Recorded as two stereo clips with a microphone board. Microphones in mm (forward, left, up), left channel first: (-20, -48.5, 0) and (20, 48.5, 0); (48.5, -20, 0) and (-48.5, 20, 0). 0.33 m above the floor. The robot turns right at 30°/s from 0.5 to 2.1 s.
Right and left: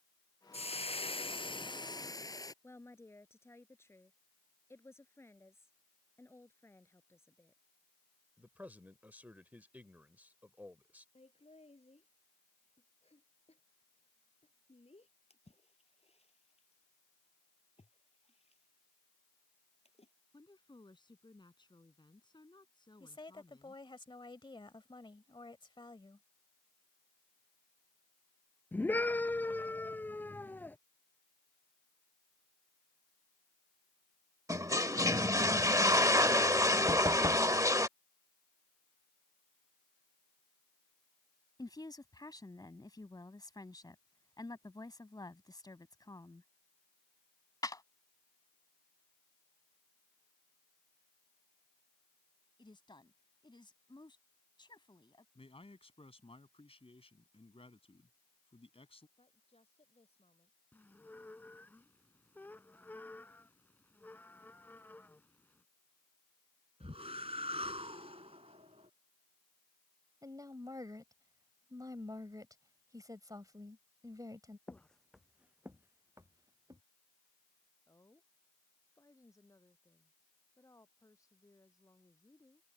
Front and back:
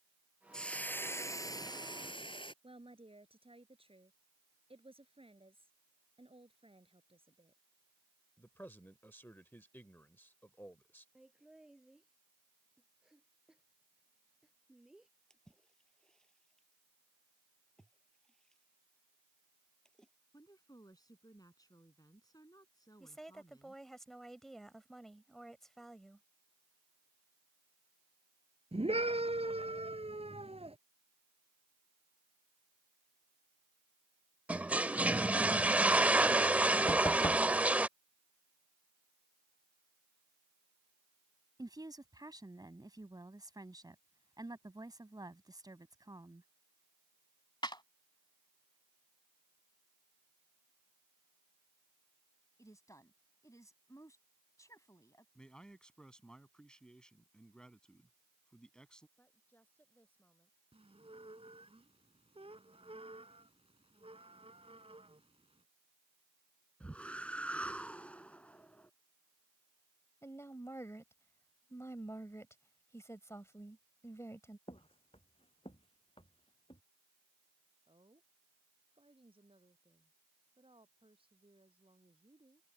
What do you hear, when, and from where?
0.5 s frying: 105° right; by 2.5 s 60° right
2.6 s a woman speaking: 175° right
8.4 s a man speaking: 20° left
11.2 s laughter: 120° right
15.3 s a splash: 105° right
20.3 s a woman speaking: 75° right
23.0 s a woman speaking: 110° right
28.7 s a scream: 175° left
34.5 s a toilet flushing: 95° left
36.9 s knocking: 30° left
41.6 s a woman speaking: 160° right
47.6 s a clap: 60° right
52.6 s a woman speaking: 75° right
55.4 s a man speaking: 105° right
59.2 s a woman speaking: 95° right
60.7 s a squeak: 175° left
66.8 s a whoosh: 55° left
70.2 s a woman speaking: 30° left
74.7 s footsteps: 40° right; by 76.8 s 15° left
77.9 s a woman speaking: 170° right